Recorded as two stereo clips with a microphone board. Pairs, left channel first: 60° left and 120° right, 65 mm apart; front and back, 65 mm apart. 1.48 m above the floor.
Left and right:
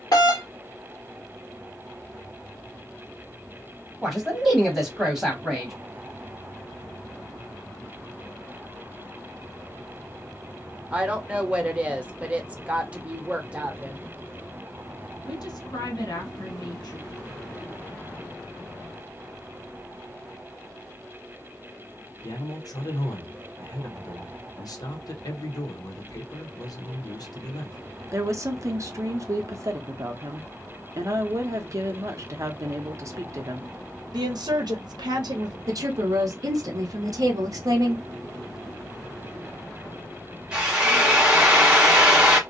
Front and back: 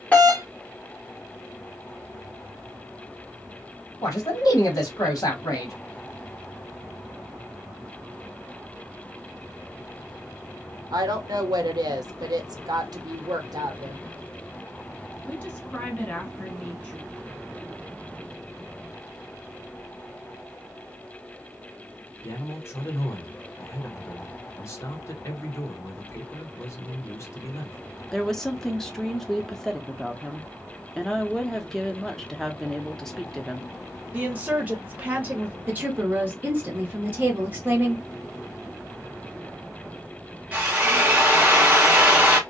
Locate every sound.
0.1 s a doorbell: 65° left, 0.7 m
4.0 s a man speaking: 25° right, 1.0 m
10.9 s a woman speaking: 165° left, 0.7 m
15.3 s a woman speaking: 65° left, 1.3 m
22.2 s a man speaking: 45° left, 1.0 m
28.1 s a woman speaking: 85° right, 0.7 m
34.1 s a woman speaking: 110° right, 0.8 m
35.7 s a woman speaking: 120° right, 0.7 m
40.5 s a drill: 170° right, 0.9 m